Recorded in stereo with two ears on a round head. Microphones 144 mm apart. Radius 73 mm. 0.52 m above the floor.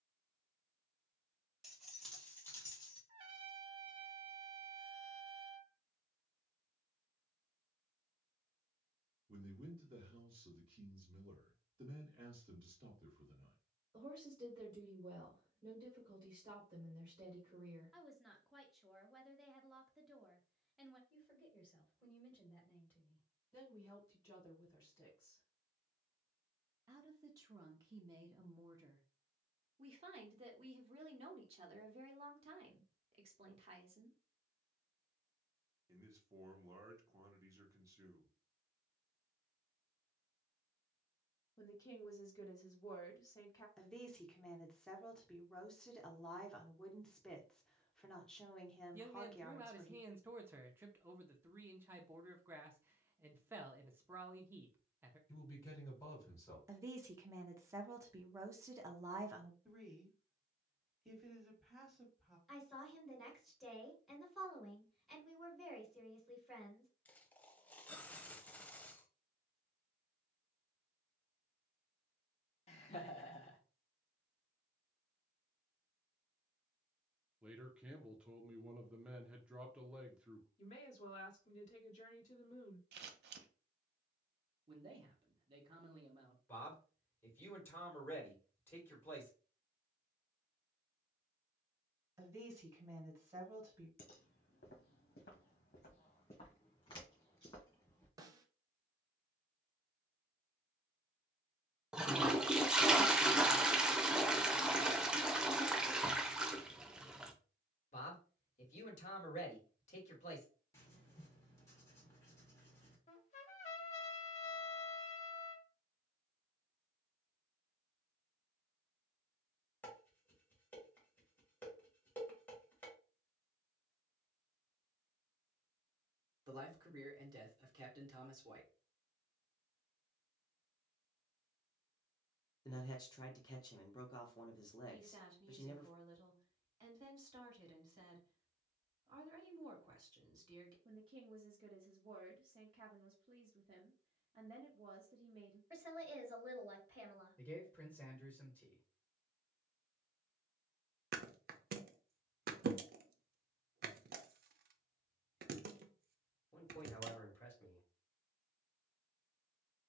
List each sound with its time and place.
1.6 s keys jangling: 5° right (ahead or behind), 1.9 m; by 3.0 s 35° left (ahead or behind), 1.0 m
3.1 s a trumpet: 35° right (ahead or behind), 0.8 m
9.3 s a man speaking: 30° right (ahead or behind), 1.3 m
13.9 s a woman speaking: 30° right (ahead or behind), 1.6 m
17.9 s a woman speaking: centre (ahead or behind), 0.8 m
21.1 s a woman speaking: 10° left (ahead or behind), 2.5 m
23.5 s a woman speaking: 20° left (ahead or behind), 2.5 m
26.9 s a woman speaking: 20° right (ahead or behind), 0.7 m
29.8 s a woman speaking: 35° right (ahead or behind), 1.0 m
35.9 s a man speaking: 20° right (ahead or behind), 0.9 m
41.6 s a woman speaking: 20° left (ahead or behind), 1.0 m
43.8 s a woman speaking: 5° left (ahead or behind), 0.8 m
48.9 s a man speaking: 15° right (ahead or behind), 0.6 m
55.3 s a man speaking: 20° left (ahead or behind), 2.5 m
56.7 s a woman speaking: 20° right (ahead or behind), 0.7 m
59.6 s a woman speaking: centre (ahead or behind), 1.2 m
62.5 s a woman speaking: centre (ahead or behind), 2 m
67.0 s a dropped coin: 10° left (ahead or behind), 0.5 m
72.7 s laughter: 40° left (ahead or behind), 1.0 m
77.4 s a man speaking: 5° right (ahead or behind), 0.6 m
80.6 s a woman speaking: 45° left (ahead or behind), 1.6 m
82.9 s scissors: 70° right (ahead or behind), 0.6 m
84.7 s a man speaking: 30° right (ahead or behind), 0.9 m
86.5 s a man speaking: 15° left (ahead or behind), 2 m
92.2 s a woman speaking: 20° right (ahead or behind), 2.5 m
94.0 s footsteps: 55° left (ahead or behind), 1.5 m; by 98.1 s 20° left (ahead or behind), 3 m
98.2 s a snare drum: 25° right (ahead or behind), 0.6 m
101.9 s a toilet flushing: 5° right (ahead or behind), 0.6 m
107.9 s a man speaking: 45° left (ahead or behind), 1.3 m
110.7 s writing: 20° left (ahead or behind), 1.5 m
113.1 s a trumpet: 40° left (ahead or behind), 0.7 m
119.8 s dishes clattering: 10° left (ahead or behind), 1.6 m
126.5 s a man speaking: 25° right (ahead or behind), 1.5 m
132.7 s a man speaking: 25° left (ahead or behind), 0.9 m
134.9 s a woman speaking: 25° right (ahead or behind), 2.0 m
140.8 s a woman speaking: 30° right (ahead or behind), 0.8 m
145.7 s a woman speaking: 20° right (ahead or behind), 2.5 m
147.4 s a man speaking: 10° left (ahead or behind), 1.1 m
151.1 s a thud: 65° right (ahead or behind), 0.5 m
156.5 s a man speaking: 15° left (ahead or behind), 1.9 m